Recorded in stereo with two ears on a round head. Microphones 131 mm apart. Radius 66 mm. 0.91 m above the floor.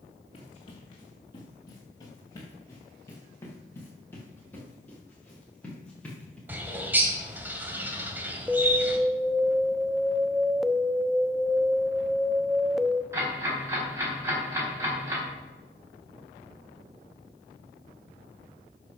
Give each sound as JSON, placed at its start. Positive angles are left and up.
{"t": 0.3, "sound": "running footsteps", "side_deg": 40, "distance_m": 3.5}
{"t": 6.5, "sound": "a bird", "side_deg": -10, "distance_m": 1.8}
{"t": 8.5, "sound": "an alarm", "side_deg": -5, "distance_m": 0.5}
{"t": 13.1, "sound": "ticking", "side_deg": -20, "distance_m": 4.5}